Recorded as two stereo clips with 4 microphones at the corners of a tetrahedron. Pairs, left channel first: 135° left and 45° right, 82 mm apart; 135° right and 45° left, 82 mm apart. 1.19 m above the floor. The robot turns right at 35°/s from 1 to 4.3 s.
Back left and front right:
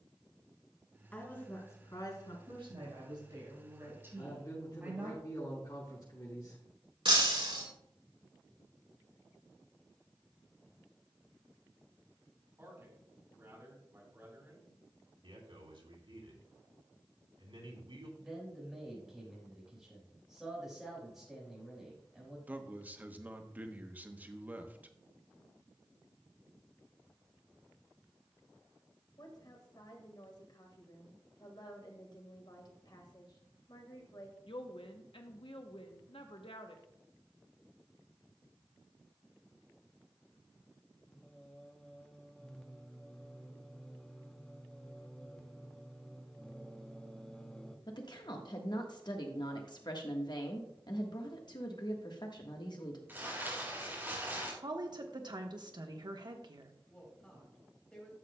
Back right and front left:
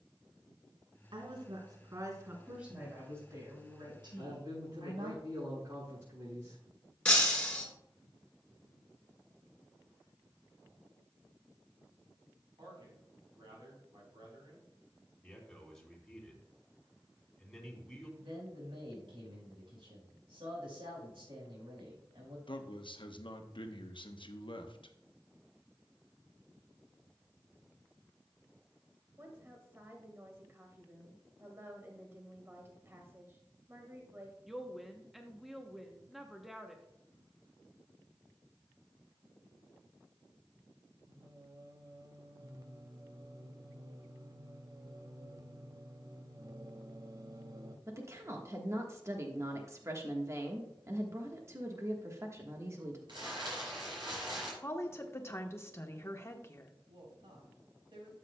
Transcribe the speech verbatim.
I've been within a great deal on conference committees. Hearken, rather, my brethren. The echo is repeated. And then he wheeled. Then the maid came into the kitchen, saw the salad standing ready, and what Douglas has not been here since you left. Once outside the noisy coffee room, alone in the dimly lighted passage, Marguerite Blake. You'll win, and we'll win, never doubt it. But the Count had not studied non-expression in vain, and had brought it to a degree of perfection not easily to... Polly took the time to study her headgear. Well, uh, there was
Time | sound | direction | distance
1.1 | a woman speaking | 60° left | 3.5 m
2.5 | a woman speaking | 35° right | 5 m
4.2 | a man speaking | 90° left | 5 m
7.0 | breaking glass | 60° right | 2 m
12.6 | a man speaking | 20° left | 4 m
15.2 | a man speaking | 50° right | 3 m
18.2 | a man speaking | 40° left | 4.5 m
22.5 | a man speaking | 115° right | 0.9 m
29.2 | a woman speaking | 105° left | 1.5 m
34.5 | a woman speaking | 135° left | 0.8 m
41.1 | singing | 55° left | 0.7 m
47.9 | a woman speaking | 100° left | 1.3 m
53.1 | crumpling | 20° left | 5 m
54.6 | a woman speaking | 75° right | 1.1 m
56.9 | a woman speaking | 55° left | 3.5 m